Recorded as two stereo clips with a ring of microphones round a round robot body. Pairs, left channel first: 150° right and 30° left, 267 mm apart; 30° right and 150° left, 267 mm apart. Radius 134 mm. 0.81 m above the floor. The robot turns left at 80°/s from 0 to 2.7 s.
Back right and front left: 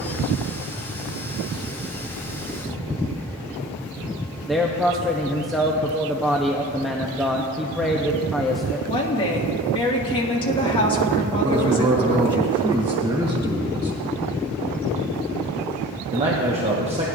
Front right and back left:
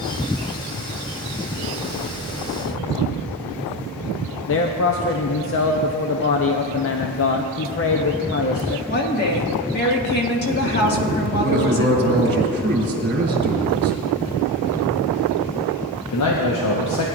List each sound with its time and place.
4.5 s a man speaking: 60° right, 0.6 m
8.9 s a woman speaking: 80° right, 1.7 m
11.4 s a man speaking: 100° left, 3 m
16.1 s a man speaking: 35° right, 1.1 m